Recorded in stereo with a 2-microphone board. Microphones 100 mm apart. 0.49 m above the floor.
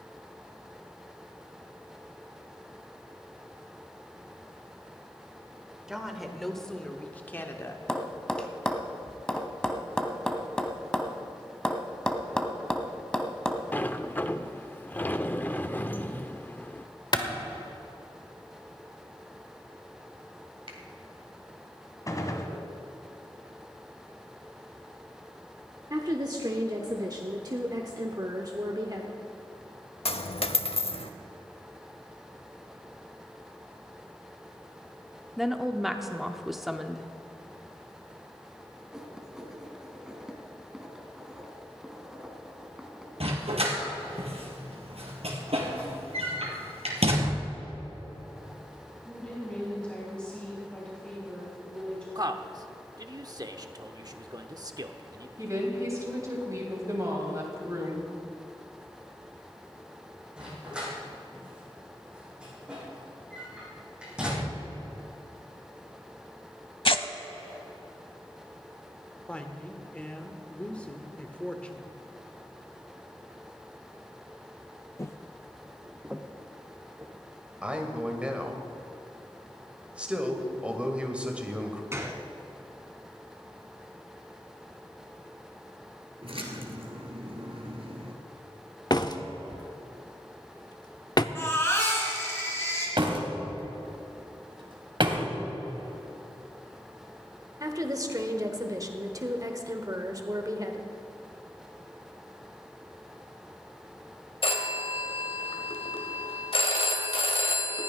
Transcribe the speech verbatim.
John had no sooner reached Canada After this strange exhibition, the two ex-emperors were beheaded. Then old Maximoff was summoned. Carlos, did you say she told you she was going to skill me? He then hastily took leave of them all and left the room. Finding and losing a fortune. I am going now. Still, although he was such a young crew, After this strange exhibition, the two ex-emperors were beheaded.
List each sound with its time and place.
5.9 s a woman speaking: 5° right (ahead or behind), 1.7 m; by 7.8 s 30° left (ahead or behind), 1.2 m
7.9 s tapping: 10° left (ahead or behind), 1.2 m
13.7 s a sliding door: 20° left (ahead or behind), 0.6 m
17.1 s a clap: 45° left (ahead or behind), 1.5 m
20.7 s a finger snap: 60° right (ahead or behind), 2.5 m
22.1 s a gunshot: 35° left (ahead or behind), 1.6 m
25.9 s a woman speaking: 40° right (ahead or behind), 1.0 m
30.1 s a dropped coin: 75° left (ahead or behind), 0.7 m
35.4 s a woman speaking: centre (ahead or behind), 0.9 m
38.9 s writing: 5° right (ahead or behind), 2 m
43.2 s a dog barking: 85° right, 3 m
49.0 s a woman speaking: 10° left (ahead or behind), 4 m
52.1 s a man speaking: 40° right (ahead or behind), 0.9 m
55.4 s a woman speaking: 35° right (ahead or behind), 3.5 m
60.4 s a dog barking: 10° right (ahead or behind), 7 m
66.8 s tearing paper: 60° left (ahead or behind), 0.7 m
69.3 s a woman speaking: 10° left (ahead or behind), 1.2 m
75.0 s footsteps: 30° left (ahead or behind), 0.7 m; by 78.6 s 25° right (ahead or behind), 4 m
77.6 s a man speaking: 10° right (ahead or behind), 2 m
81.9 s a gunshot: 25° right (ahead or behind), 1.6 m
86.2 s a splash: 65° right (ahead or behind), 2 m
88.9 s a door slam: 45° left (ahead or behind), 0.7 m
91.3 s a baby crying: 25° left (ahead or behind), 3.5 m
93.0 s a door slam: 60° right (ahead or behind), 2.5 m
97.6 s a woman speaking: 35° right (ahead or behind), 1.3 m
104.4 s a phone ringing: 70° left (ahead or behind), 1.7 m